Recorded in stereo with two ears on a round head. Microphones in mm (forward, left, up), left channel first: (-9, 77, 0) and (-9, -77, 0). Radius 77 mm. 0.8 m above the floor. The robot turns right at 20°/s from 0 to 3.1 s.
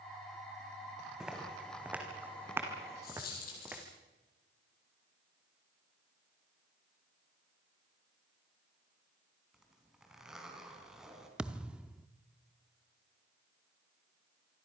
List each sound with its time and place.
1.2 s footsteps: 5° right (ahead or behind), 3.5 m; by 3.8 s 10° right (ahead or behind), 3.5 m
3.0 s a dropped coin: 50° left (ahead or behind), 8 m; by 3.9 s 55° left (ahead or behind), 8 m
9.5 s a zipper: 5° right (ahead or behind), 3.5 m
11.4 s a thud: 5° right (ahead or behind), 0.7 m